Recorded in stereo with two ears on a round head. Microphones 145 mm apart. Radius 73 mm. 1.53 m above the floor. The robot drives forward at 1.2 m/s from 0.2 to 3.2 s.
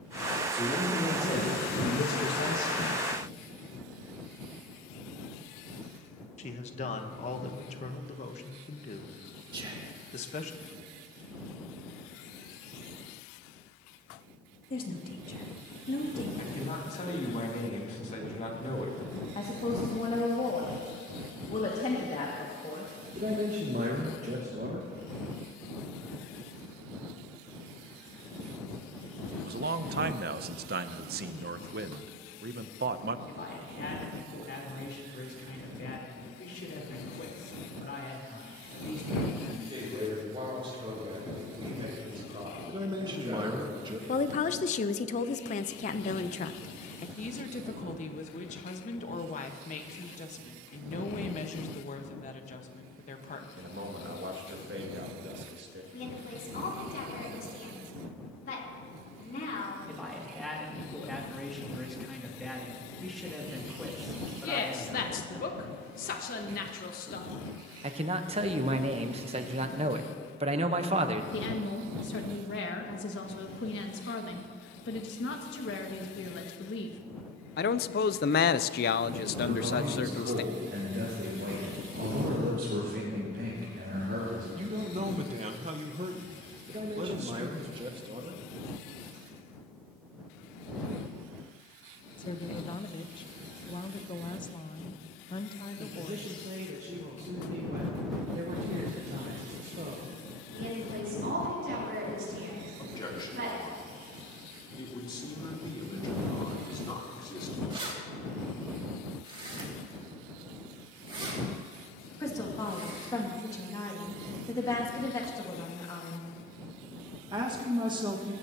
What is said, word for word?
She has done all that maternal devotion can do. The special... There's no danger. No danger. I cannot tell you my name since I do not know it. I suppose it's one of the Lord. We'll attend to that, of course. Did I mention Myra, Jeff's daughter? It's a long time now since Dinah had seen North Wind, or even thought much. If I had admiration for his kind of dad, we should have been quick, but I had these days. Did I mention Myra? While he polished the shoes, he told his plans to Captain Bill and Truck. These are difficulties with which husband or wife makes an adjustment. In no way measures the worth of that adjustment with their partner. In a moment, I watched her fade down the dusty stick. We had to place all picked out where it was stamped. But now... If I had had an equal admiration for his kind of daddy, we should have been quits. Yes, that's the book. Such a natural stuff. I cannot tell you my name since I do not know it, but I know my father. The animal is certainly rare, as is also Queen Anne's farthing, but it is not such a rarity as we are led to believe. I don't suppose the maddest geologist under such circumstances. And definitely, all the herbs were feeling pink, and her herbs. You don't know, madame, how you hurt me. Did I mention Myra, Jeff's daughter? Sergei Ivanovich wound up the last line, untied the horse. The physicians say that she will soon be well. There were tears at times, so. We had to place all picked out where it was stamped. Objection. But it would seem that the original line does not exist. Crystal followed from the kitchen garden with a basket of vegetables on her arm. Asking myself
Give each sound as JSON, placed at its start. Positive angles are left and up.
{"t": 0.5, "sound": "a man speaking", "side_deg": 35, "distance_m": 3.0}
{"t": 6.4, "sound": "a man speaking", "side_deg": 45, "distance_m": 1.2}
{"t": 9.5, "sound": "whispering", "side_deg": -30, "distance_m": 2.0}
{"t": 14.7, "sound": "a woman speaking", "side_deg": 60, "distance_m": 2.5}
{"t": 16.4, "sound": "a man speaking", "side_deg": 45, "distance_m": 3.0}
{"t": 19.4, "sound": "a woman speaking", "side_deg": 40, "distance_m": 2.0}
{"t": 23.1, "sound": "a man speaking", "side_deg": -50, "distance_m": 1.5}
{"t": 29.4, "sound": "a man speaking", "side_deg": -65, "distance_m": 0.7}
{"t": 33.3, "sound": "a man speaking", "side_deg": 65, "distance_m": 4.0}
{"t": 39.6, "sound": "a man speaking", "side_deg": -35, "distance_m": 5.5}
{"t": 42.7, "sound": "a man speaking", "side_deg": -25, "distance_m": 1.5}
{"t": 44.1, "sound": "a woman speaking", "side_deg": 45, "distance_m": 0.7}
{"t": 47.2, "sound": "a woman speaking", "side_deg": 45, "distance_m": 1.3}
{"t": 53.6, "sound": "a man speaking", "side_deg": -80, "distance_m": 2.0}
{"t": 55.9, "sound": "a woman speaking", "side_deg": 55, "distance_m": 3.5}
{"t": 59.9, "sound": "a man speaking", "side_deg": 0, "distance_m": 2.5}
{"t": 64.4, "sound": "a woman speaking", "side_deg": 55, "distance_m": 1.4}
{"t": 67.8, "sound": "a man speaking", "side_deg": -40, "distance_m": 1.0}
{"t": 71.3, "sound": "a woman speaking", "side_deg": 80, "distance_m": 1.9}
{"t": 77.6, "sound": "a man speaking", "side_deg": 65, "distance_m": 0.5}
{"t": 79.4, "sound": "a man speaking", "side_deg": -70, "distance_m": 5.0}
{"t": 84.5, "sound": "a man speaking", "side_deg": -40, "distance_m": 1.2}
{"t": 86.7, "sound": "a man speaking", "side_deg": -30, "distance_m": 1.6}
{"t": 92.2, "sound": "a woman speaking", "side_deg": 30, "distance_m": 0.8}
{"t": 95.8, "sound": "a man speaking", "side_deg": -45, "distance_m": 1.5}
{"t": 100.5, "sound": "a woman speaking", "side_deg": -80, "distance_m": 4.5}
{"t": 102.8, "sound": "a man speaking", "side_deg": 30, "distance_m": 3.0}
{"t": 107.7, "sound": "keys jangling", "side_deg": -30, "distance_m": 2.5}
{"t": 112.2, "sound": "a woman speaking", "side_deg": 20, "distance_m": 2.5}
{"t": 117.3, "sound": "a woman speaking", "side_deg": -30, "distance_m": 1.7}